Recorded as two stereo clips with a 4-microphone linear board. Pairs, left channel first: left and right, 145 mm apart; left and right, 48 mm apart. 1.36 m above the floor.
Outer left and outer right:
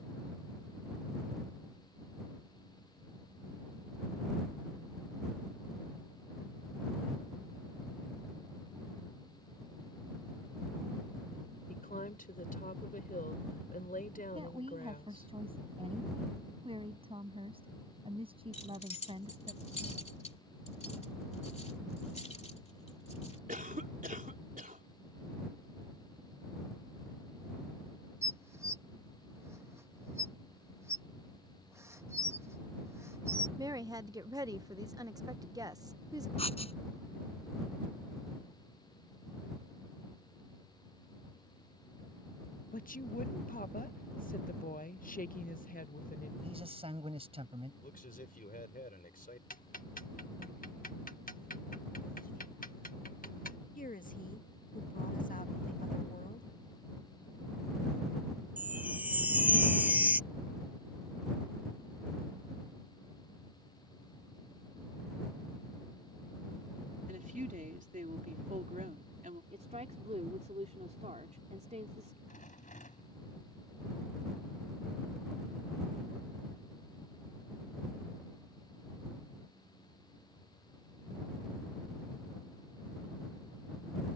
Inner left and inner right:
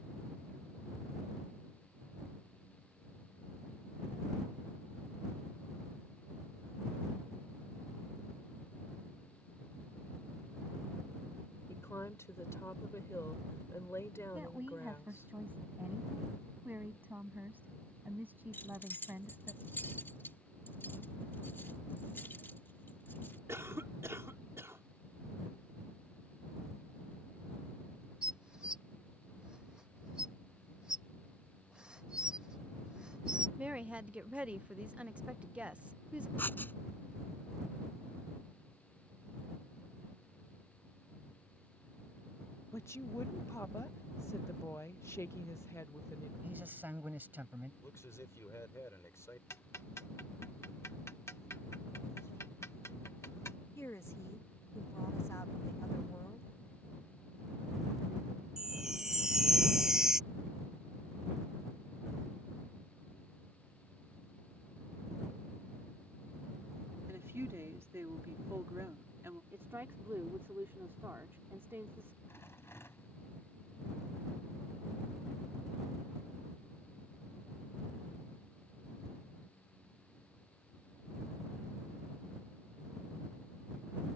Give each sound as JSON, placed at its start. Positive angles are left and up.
{"t": 11.7, "sound": "a woman speaking", "side_deg": 80}
{"t": 14.3, "sound": "a woman speaking", "side_deg": -40}
{"t": 18.5, "sound": "keys jangling", "side_deg": 50}
{"t": 23.5, "sound": "a cough", "side_deg": -70}
{"t": 28.2, "sound": "dishes clattering", "side_deg": -20}
{"t": 33.6, "sound": "a woman speaking", "side_deg": -25}
{"t": 36.4, "sound": "writing", "side_deg": 45}
{"t": 42.7, "sound": "a woman speaking", "side_deg": 75}
{"t": 46.4, "sound": "a man speaking", "side_deg": -40}
{"t": 47.8, "sound": "a man speaking", "side_deg": 85}
{"t": 49.5, "sound": "ticking", "side_deg": 80}
{"t": 53.8, "sound": "a woman speaking", "side_deg": 75}
{"t": 58.6, "sound": "a chime", "side_deg": -10}
{"t": 67.1, "sound": "a woman speaking", "side_deg": -65}
{"t": 69.5, "sound": "a woman speaking", "side_deg": -55}
{"t": 72.3, "sound": "a rattle", "side_deg": 60}